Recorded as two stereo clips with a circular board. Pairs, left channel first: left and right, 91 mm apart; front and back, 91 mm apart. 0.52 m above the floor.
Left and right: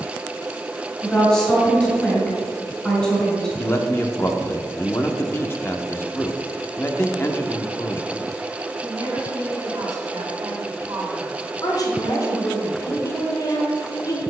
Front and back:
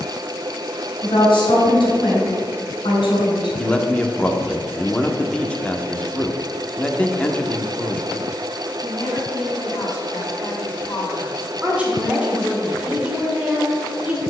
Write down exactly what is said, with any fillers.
Without stopping to think, I took it. He left me abruptly and went up the beach after this fruit, and I think entered the enclosure. He never came to ask about Edward's father. Aren't you glad you were with him before then? He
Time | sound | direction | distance
1.0 | a woman speaking | 10° left | 3 m
3.6 | a man speaking | 65° left | 0.7 m
8.8 | a woman speaking | 45° right | 2 m
11.6 | a woman speaking | 110° left | 1.7 m